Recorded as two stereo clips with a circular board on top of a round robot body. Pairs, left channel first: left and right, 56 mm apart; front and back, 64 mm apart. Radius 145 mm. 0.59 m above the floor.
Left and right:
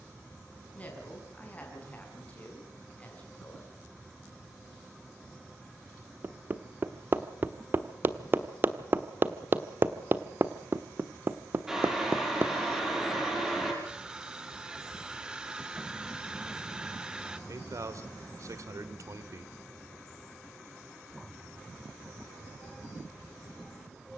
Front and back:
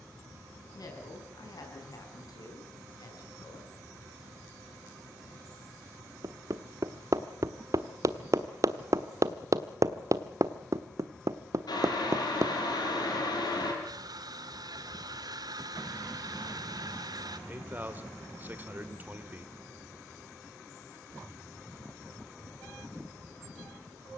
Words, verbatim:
No, I haven't happened to, answered Thor. eight thousand six hundred twenty feet.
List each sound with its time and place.
0.7 s a woman speaking: 20° left, 5.5 m
6.2 s hammering: 145° right, 1.4 m
11.7 s boiling: 10° right, 8 m
13.8 s crushing: 170° right, 1.4 m
17.5 s a man speaking: 120° right, 2.5 m